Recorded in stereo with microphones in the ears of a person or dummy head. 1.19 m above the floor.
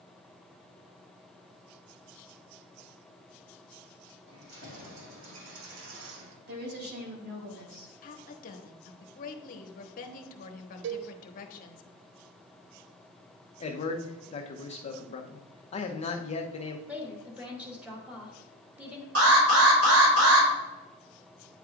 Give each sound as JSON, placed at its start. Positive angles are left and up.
{"t": 4.3, "sound": "keys jangling", "side_deg": -70, "distance_m": 2.5}
{"t": 6.5, "sound": "a woman speaking", "side_deg": -55, "distance_m": 1.7}
{"t": 8.0, "sound": "a woman speaking", "side_deg": 45, "distance_m": 1.0}
{"t": 10.8, "sound": "a cowbell", "side_deg": -75, "distance_m": 0.5}
{"t": 13.6, "sound": "a man speaking", "side_deg": 35, "distance_m": 0.8}
{"t": 16.9, "sound": "a woman speaking", "side_deg": -10, "distance_m": 2.0}
{"t": 19.1, "sound": "an alarm", "side_deg": -85, "distance_m": 3.5}